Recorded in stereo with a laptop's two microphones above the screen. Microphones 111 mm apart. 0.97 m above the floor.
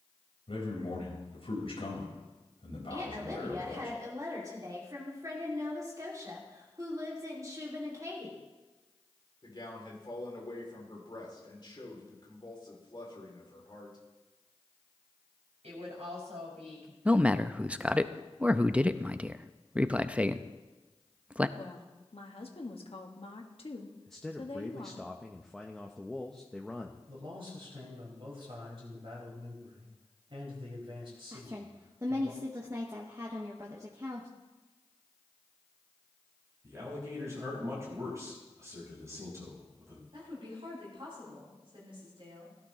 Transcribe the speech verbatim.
Every morning, the fruit was coming, and the Aunt boughs were very Olivia had a letter today from a friend in Nova Scotia who lives in Shubenacadie. The gown had fallen away from her breast and showed the convulsive fluttering of her heart. It would also be... No matter who's got it, or who did it, my dear, replied Fagin. Flint. Well, my husband was called Mark, too. Instead so of bravely stopping and fighting off the wolves, they run. The loss sustained on both sides in the Battle of Newbury and the advanced siege. Catherine, the many sleepless nights I've had on your brother's account. The alligators aren't much worse, asserted Jacinto with a... That would be hardly possible, said Missus Dale.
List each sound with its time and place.
0.5 s a man speaking: 60° left (ahead or behind), 4.5 m
2.9 s a woman speaking: 30° right (ahead or behind), 2.5 m
9.4 s a man speaking: 45° left (ahead or behind), 3 m
15.6 s a woman speaking: 75° right (ahead or behind), 5 m
17.1 s a man speaking: 10° right (ahead or behind), 0.6 m
21.6 s a woman speaking: 60° left (ahead or behind), 1.7 m
24.1 s a man speaking: 5° left (ahead or behind), 0.8 m
27.1 s a man speaking: 50° right (ahead or behind), 5 m
31.3 s a woman speaking: 30° right (ahead or behind), 1.3 m
36.6 s a man speaking: 25° right (ahead or behind), 4.5 m
40.1 s a woman speaking: 50° right (ahead or behind), 5.5 m